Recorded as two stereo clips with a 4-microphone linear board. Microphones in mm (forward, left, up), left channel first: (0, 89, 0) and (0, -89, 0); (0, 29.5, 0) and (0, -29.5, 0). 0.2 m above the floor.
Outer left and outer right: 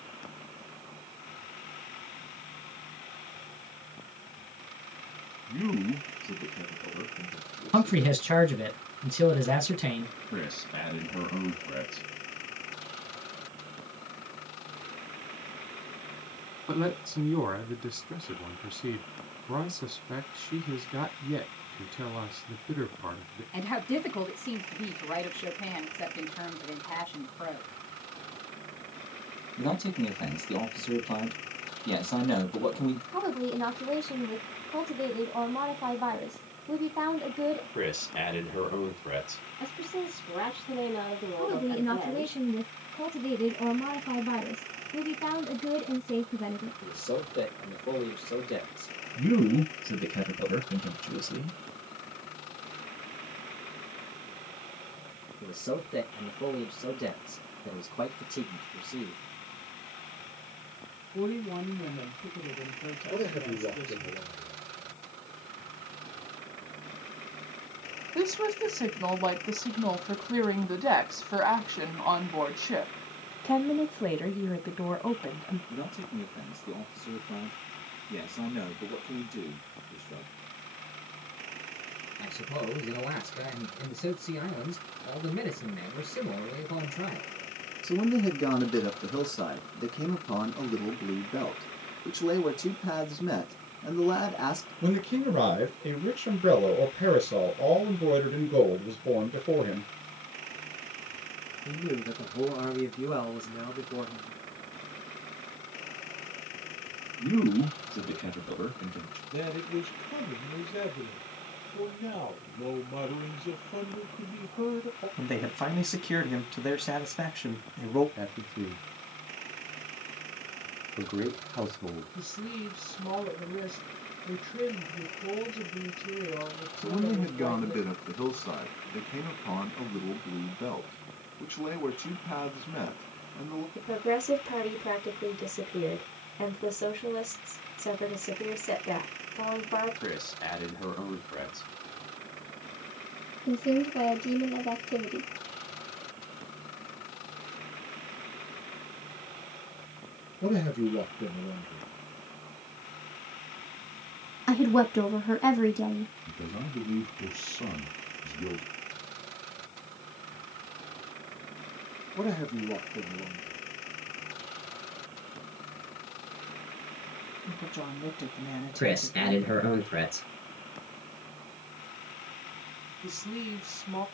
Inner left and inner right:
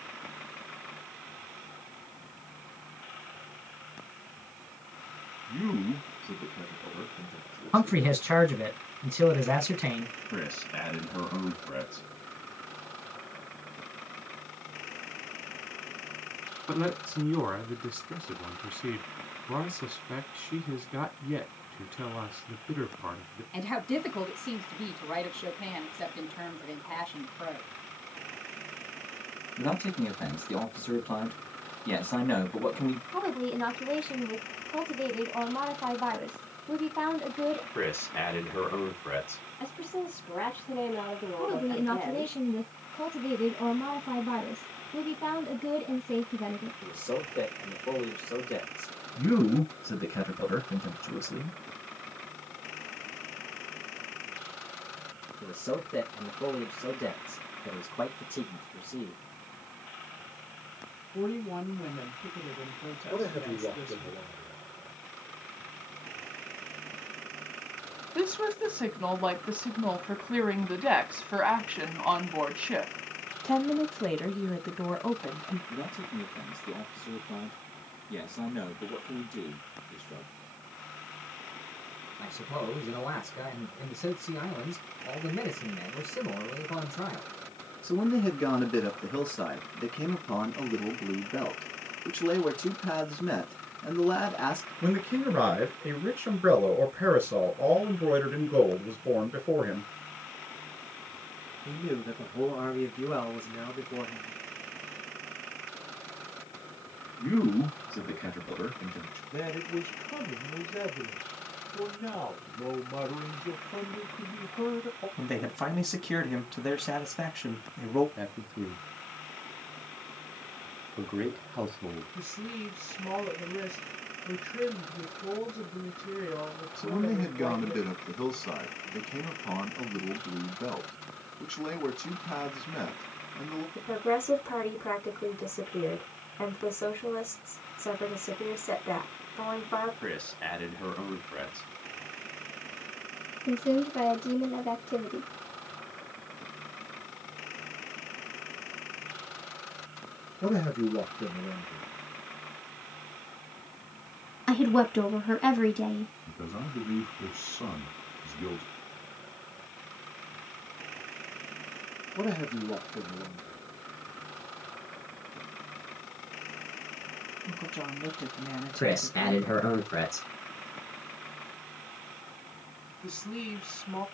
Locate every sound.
5.5 s a man speaking: 5° right (ahead or behind), 1.3 m; by 8.1 s 50° left (ahead or behind), 3 m
7.7 s a man speaking: 35° right (ahead or behind), 2 m
10.3 s a man speaking: 25° left (ahead or behind), 4.5 m
16.7 s a man speaking: 25° right (ahead or behind), 1.4 m
23.5 s a woman speaking: 10° left (ahead or behind), 1.9 m
29.6 s a man speaking: 30° left (ahead or behind), 1.6 m
33.1 s a woman speaking: 20° right (ahead or behind), 1.1 m
37.8 s a man speaking: 40° left (ahead or behind), 1.8 m
39.6 s a woman speaking: 30° left (ahead or behind), 4 m
41.4 s a woman speaking: 15° left (ahead or behind), 4 m
46.8 s a man speaking: 30° left (ahead or behind), 4 m
49.2 s a man speaking: 55° left (ahead or behind), 1.9 m
55.4 s a man speaking: 25° left (ahead or behind), 2.0 m
61.1 s a woman speaking: 40° left (ahead or behind), 4 m
63.1 s a man speaking: 50° left (ahead or behind), 3.5 m
68.2 s a woman speaking: 20° right (ahead or behind), 1.0 m
73.4 s a woman speaking: 10° left (ahead or behind), 1.0 m
75.7 s a man speaking: 15° left (ahead or behind), 3.5 m
82.2 s a man speaking: 60° left (ahead or behind), 3 m
87.8 s a man speaking: 25° left (ahead or behind), 2 m
94.8 s a man speaking: 40° right (ahead or behind), 3 m
101.7 s a man speaking: 25° left (ahead or behind), 1.9 m
107.2 s a man speaking: 30° left (ahead or behind), 3.5 m
109.3 s a man speaking: 40° left (ahead or behind), 3 m
115.2 s a man speaking: centre (ahead or behind), 1.5 m
118.2 s a man speaking: 20° right (ahead or behind), 1.0 m
122.2 s a woman speaking: 25° right (ahead or behind), 3 m
126.8 s a man speaking: 10° left (ahead or behind), 1.7 m
133.8 s a woman speaking: 40° left (ahead or behind), 2 m
140.0 s a man speaking: 25° left (ahead or behind), 1.1 m
143.5 s a woman speaking: 30° left (ahead or behind), 4 m
150.4 s a man speaking: 60° left (ahead or behind), 3 m
154.5 s a woman speaking: 15° left (ahead or behind), 1.1 m
156.3 s a man speaking: 40° left (ahead or behind), 2 m
162.2 s a man speaking: 15° left (ahead or behind), 1.0 m
167.5 s a woman speaking: 20° left (ahead or behind), 4 m
168.8 s a man speaking: 65° left (ahead or behind), 2.5 m
173.0 s a woman speaking: 15° left (ahead or behind), 1.0 m